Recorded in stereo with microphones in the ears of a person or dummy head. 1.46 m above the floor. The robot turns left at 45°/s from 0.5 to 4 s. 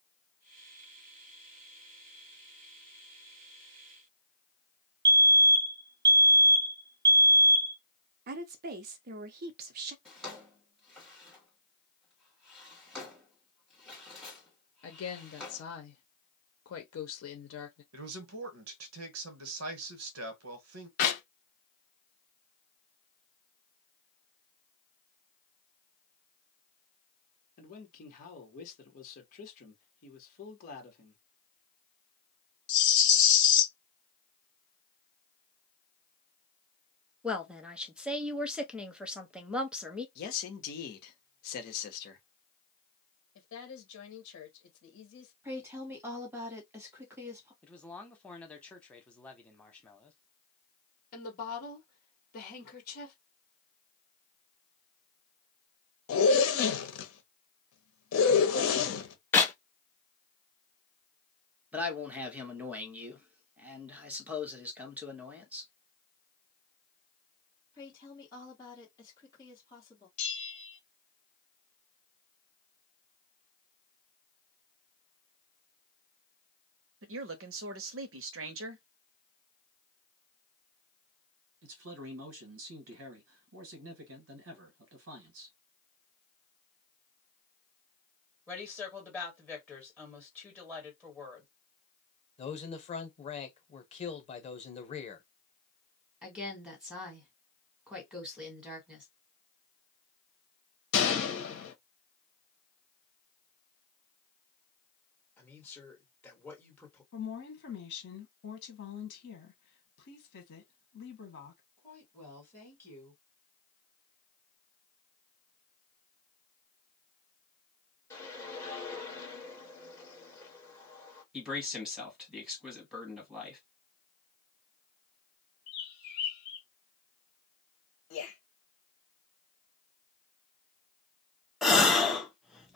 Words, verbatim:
At its base, there were heaps of sh- Again, that sigh, quite ghostly in the darkness. It was important to take some decisive step while thinking. And when King Howell wist that it was Sir Tristram, he was full glad of him. Well then, I should say you were sickening for something, mumps or meat. Yes, indeed, said his sister. If that is joining church, it's the easiest... Pray tell me all about it as quickly as possible. It was long before another church rate was levied in Marshmallows. And the bottle? The handkerchief? But I won't have him annoying you, and I suppose it has come to annoyance. Pray tell me all about it as quickly as possible. But you're looking sort of sleepy, stranger. Its fluttery motions seemed to Harry more significant than ever of defiance. Reddy circled about the victors, almost too delighted for words. Those in the front rank were killed by those in the rear. Again that sigh, quite ghostly in the darkness. I mean, sir, that what you propose... For more information or to volunteer, please visit LibreLock. Quite well, thank you. He braced himself to the exquisite burden of life. Yeah.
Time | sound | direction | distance
5.0 | a fire alarm | 20° right (ahead or behind) | 0.8 m
8.3 | a woman speaking | 50° right (ahead or behind) | 0.6 m
10.1 | a drawer | 5° right (ahead or behind) | 1.8 m
14.8 | a woman speaking | 70° left (ahead or behind) | 0.7 m
17.9 | a man speaking | 85° right | 0.9 m
21.0 | a clap | 45° left (ahead or behind) | 0.9 m
27.6 | a man speaking | 45° left (ahead or behind) | 1.1 m
32.7 | a rattle | 45° left (ahead or behind) | 1.4 m
37.2 | a woman speaking | 5° right (ahead or behind) | 0.6 m
40.1 | a man speaking | 50° left (ahead or behind) | 1.0 m
43.4 | a woman speaking | 65° left (ahead or behind) | 0.9 m
45.4 | a woman speaking | 15° right (ahead or behind) | 1.2 m
47.6 | a man speaking | 5° left (ahead or behind) | 0.7 m
51.1 | a woman speaking | 50° left (ahead or behind) | 1.2 m
56.1 | a zipper | 70° left (ahead or behind) | 0.9 m
59.3 | a clap | 10° left (ahead or behind) | 0.6 m
61.7 | a man speaking | 5° right (ahead or behind) | 1.0 m
67.7 | a woman speaking | 15° left (ahead or behind) | 1.2 m
70.2 | a bell | 75° left (ahead or behind) | 0.7 m
77.0 | a man speaking | 65° right (ahead or behind) | 0.6 m
81.6 | a man speaking | 80° right | 1.1 m
88.5 | a woman speaking | centre (ahead or behind) | 1.5 m
92.4 | a man speaking | 35° left (ahead or behind) | 0.7 m
96.2 | a woman speaking | 5° right (ahead or behind) | 1.6 m
100.9 | a gunshot | 65° left (ahead or behind) | 1.0 m
105.4 | a man speaking | 5° left (ahead or behind) | 1.4 m
107.1 | a woman speaking | 55° left (ahead or behind) | 1.6 m
111.8 | a woman speaking | 10° left (ahead or behind) | 1.5 m
118.1 | a whoosh | 10° left (ahead or behind) | 1.4 m
121.3 | a man speaking | 5° right (ahead or behind) | 1.6 m
125.7 | a bird | 55° left (ahead or behind) | 1.6 m
128.1 | a man speaking | 65° left (ahead or behind) | 0.9 m
131.6 | a gasp | 5° right (ahead or behind) | 0.5 m